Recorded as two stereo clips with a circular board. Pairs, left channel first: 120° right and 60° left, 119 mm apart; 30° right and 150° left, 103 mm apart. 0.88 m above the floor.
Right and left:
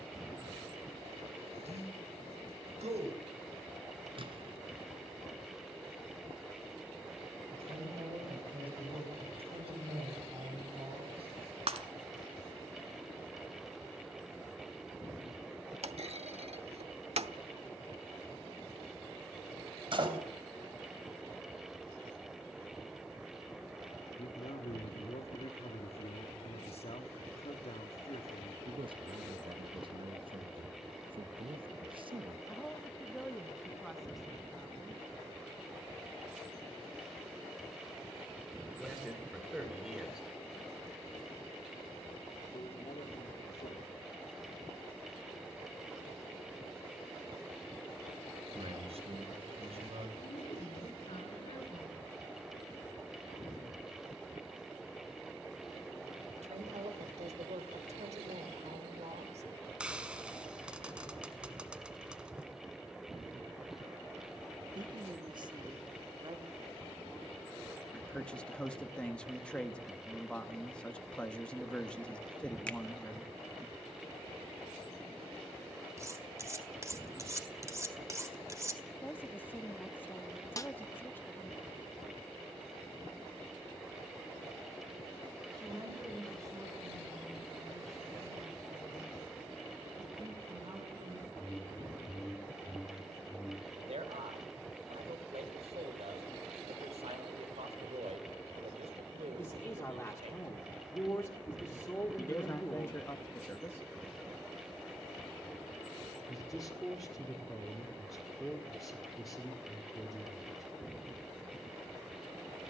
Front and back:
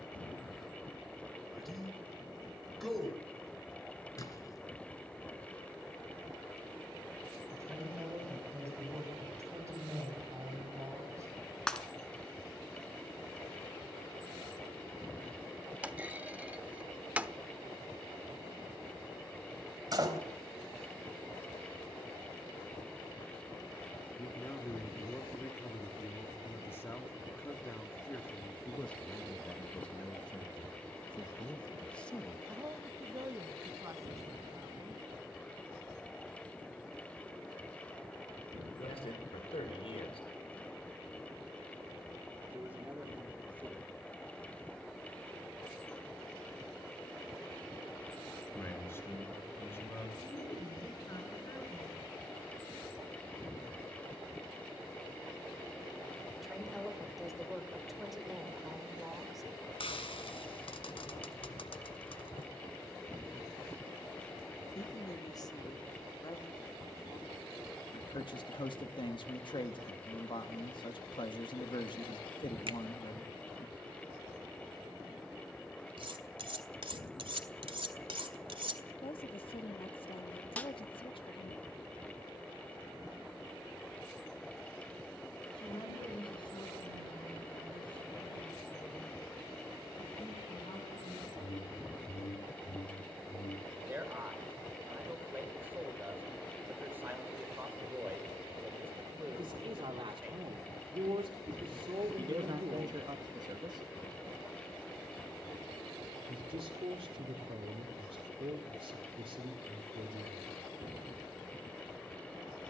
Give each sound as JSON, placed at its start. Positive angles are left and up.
{"t": 1.5, "sound": "a man speaking", "azimuth_deg": 60, "distance_m": 5.0}
{"t": 4.2, "sound": "a splash", "azimuth_deg": 25, "distance_m": 3.0}
{"t": 7.5, "sound": "a woman speaking", "azimuth_deg": 90, "distance_m": 5.5}
{"t": 11.7, "sound": "breaking glass", "azimuth_deg": 50, "distance_m": 1.8}
{"t": 15.8, "sound": "a clunk", "azimuth_deg": 75, "distance_m": 0.9}
{"t": 19.9, "sound": "a door slam", "azimuth_deg": 100, "distance_m": 3.5}
{"t": 24.2, "sound": "a man speaking", "azimuth_deg": -95, "distance_m": 1.3}
{"t": 28.6, "sound": "a man speaking", "azimuth_deg": 45, "distance_m": 1.0}
{"t": 32.5, "sound": "a woman speaking", "azimuth_deg": 145, "distance_m": 1.0}
{"t": 38.8, "sound": "a man speaking", "azimuth_deg": -25, "distance_m": 3.5}
{"t": 42.4, "sound": "a man speaking", "azimuth_deg": -140, "distance_m": 2.0}
{"t": 48.5, "sound": "a man speaking", "azimuth_deg": 35, "distance_m": 4.0}
{"t": 50.2, "sound": "a woman speaking", "azimuth_deg": -80, "distance_m": 10.0}
{"t": 56.4, "sound": "a woman speaking", "azimuth_deg": 60, "distance_m": 3.0}
{"t": 59.8, "sound": "frying", "azimuth_deg": -20, "distance_m": 1.8}
{"t": 64.8, "sound": "a woman speaking", "azimuth_deg": 15, "distance_m": 1.3}
{"t": 67.9, "sound": "a man speaking", "azimuth_deg": -40, "distance_m": 1.7}
{"t": 72.7, "sound": "a finger snap", "azimuth_deg": 160, "distance_m": 1.4}
{"t": 76.0, "sound": "cutlery clinking", "azimuth_deg": 125, "distance_m": 1.8}
{"t": 79.0, "sound": "a woman speaking", "azimuth_deg": -50, "distance_m": 1.2}
{"t": 80.6, "sound": "a snare drum", "azimuth_deg": -90, "distance_m": 0.8}
{"t": 85.5, "sound": "a woman speaking", "azimuth_deg": 5, "distance_m": 8.0}
{"t": 91.4, "sound": "a whoosh", "azimuth_deg": -40, "distance_m": 1.0}
{"t": 93.8, "sound": "a man speaking", "azimuth_deg": 80, "distance_m": 3.0}
{"t": 99.4, "sound": "a man speaking", "azimuth_deg": 170, "distance_m": 1.9}
{"t": 102.2, "sound": "a man speaking", "azimuth_deg": 175, "distance_m": 0.9}
{"t": 106.3, "sound": "a man speaking", "azimuth_deg": 150, "distance_m": 1.8}